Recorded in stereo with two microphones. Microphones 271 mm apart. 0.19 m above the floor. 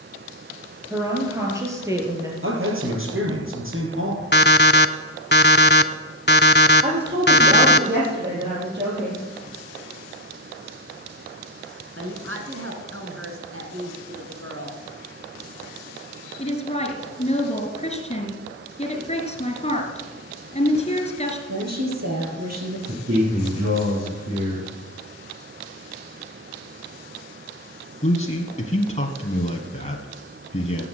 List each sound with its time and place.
0.9 s a woman speaking: 10° right (ahead or behind), 3.5 m
2.4 s a man speaking: 50° right (ahead or behind), 4.5 m
4.3 s an alarm clock: 40° left (ahead or behind), 0.6 m
6.8 s a woman speaking: 40° right (ahead or behind), 7.5 m
12.0 s a woman speaking: 50° right (ahead or behind), 2.5 m
16.4 s a woman speaking: 25° left (ahead or behind), 2.5 m
21.5 s a woman speaking: 70° right (ahead or behind), 5.5 m
22.9 s a man speaking: 65° right (ahead or behind), 7.5 m
28.0 s a man speaking: 25° left (ahead or behind), 1.3 m